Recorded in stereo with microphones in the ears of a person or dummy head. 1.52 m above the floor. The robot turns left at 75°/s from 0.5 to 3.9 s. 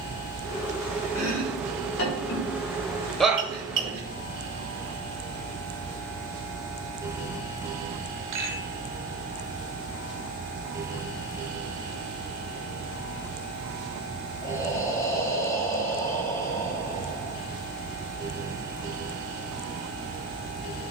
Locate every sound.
1.1 s chopping: 10° left (ahead or behind), 2.5 m; by 4.0 s 35° right (ahead or behind), 2.5 m
3.2 s a shout: centre (ahead or behind), 0.9 m; by 3.5 s 20° right (ahead or behind), 0.9 m
8.3 s a rattle: 45° right (ahead or behind), 1.7 m
14.4 s breathing: 20° left (ahead or behind), 1.2 m